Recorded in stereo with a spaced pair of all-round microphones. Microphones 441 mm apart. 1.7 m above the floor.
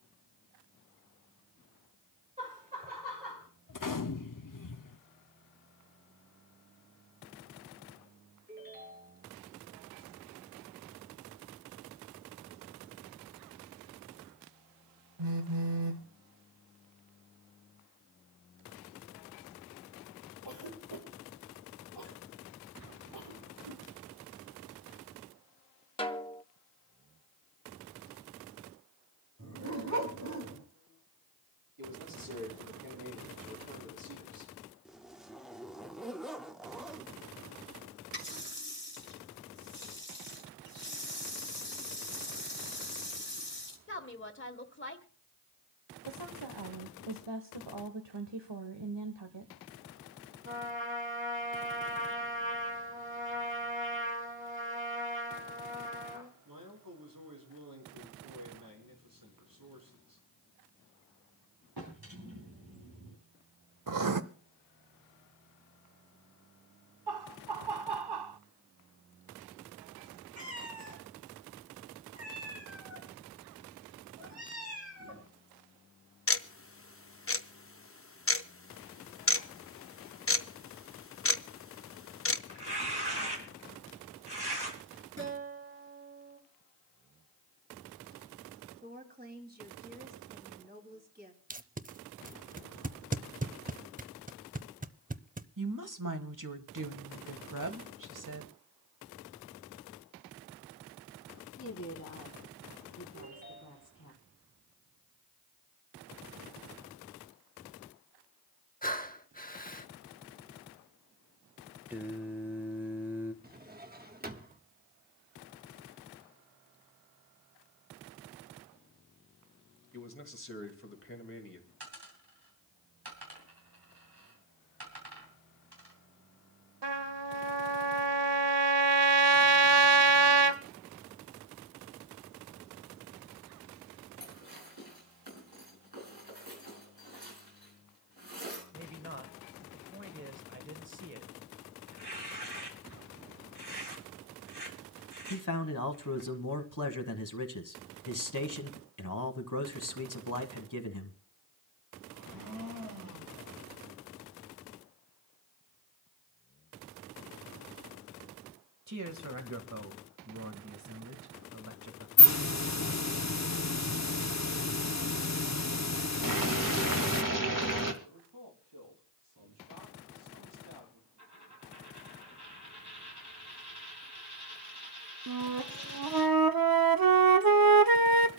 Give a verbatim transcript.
It was necessary for the campaign to return to the Cedars. Tell me what I look like. The Sunset Island is best of all the twenty-four in Nantucket. My uncle was always willing to employ magnificent resources. Thor claims your dearest and your noblest gift. You must mind what you are doing, Big Grub, she said. Maybe it all, replies the glass cat. It was necessary for the Panamanian. Maybe not. The point is, I didn't see it. He found in altruism more pleasure than his riches, his station, and all the grosser sweets of life had given him. Cheers for Agripo, roared the assemblage, electrified. We're all killed. Some shot, some stabbed.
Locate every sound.
2.4 s laughter: 15° right (ahead or behind), 6 m; by 3.5 s 25° right (ahead or behind), 7 m
3.7 s a gunshot: 50° left (ahead or behind), 0.6 m
8.5 s a ringtone: 20° right (ahead or behind), 6 m
15.2 s a phone buzzing: 75° right (ahead or behind), 0.8 m
20.4 s a cough: 85° right, 6 m
26.0 s a snare drum: 15° left (ahead or behind), 0.7 m
29.4 s a dog barking: 40° right (ahead or behind), 2.5 m
31.8 s a man speaking: 65° right (ahead or behind), 9 m
34.9 s a zipper: centre (ahead or behind), 0.9 m
38.1 s a running tap: 25° left (ahead or behind), 2 m
43.9 s a woman speaking: 30° left (ahead or behind), 1.3 m
46.0 s a woman speaking: 80° right, 1.1 m
50.5 s a trumpet: 30° right (ahead or behind), 7 m
56.5 s a man speaking: 55° right (ahead or behind), 5 m
61.8 s a drawer: 60° right (ahead or behind), 7 m
63.9 s writing: 50° right (ahead or behind), 0.7 m
67.1 s laughter: 70° right (ahead or behind), 0.5 m
70.3 s a cat meowing: 35° right (ahead or behind), 6.5 m
76.3 s ticking: 35° left (ahead or behind), 0.5 m
82.5 s tearing paper: 75° right (ahead or behind), 3.5 m
85.2 s a guitar: 40° right (ahead or behind), 5 m
88.8 s a woman speaking: 25° right (ahead or behind), 2.5 m
91.5 s tape being pulled: 20° right (ahead or behind), 0.5 m
95.6 s a woman speaking: 50° right (ahead or behind), 1.5 m
101.6 s a woman speaking: 35° left (ahead or behind), 1.8 m
103.1 s a ringtone: 40° right (ahead or behind), 8.5 m
108.8 s breathing: 20° left (ahead or behind), 0.6 m
111.9 s singing: 5° right (ahead or behind), 0.6 m
113.4 s a drawer: 20° right (ahead or behind), 1.0 m
119.9 s a man speaking: 30° left (ahead or behind), 2.0 m
121.8 s a dropped coin: 65° right (ahead or behind), 4 m
126.8 s a trumpet: 80° right, 0.9 m
134.2 s dishes clattering: 70° right (ahead or behind), 6.5 m
138.7 s a man speaking: 30° right (ahead or behind), 1.3 m
141.9 s tearing paper: 70° right (ahead or behind), 2.5 m
145.3 s a man speaking: 45° left (ahead or behind), 1.3 m
152.1 s a blender: 75° right (ahead or behind), 7 m
158.9 s a man speaking: 45° right (ahead or behind), 1.6 m
162.2 s a hiss: 40° left (ahead or behind), 0.7 m
166.2 s boiling: 50° right (ahead or behind), 1.7 m
168.0 s a man speaking: 80° right, 6 m
171.2 s a dropped coin: 70° right (ahead or behind), 5.5 m
175.3 s a flute: 55° right (ahead or behind), 0.7 m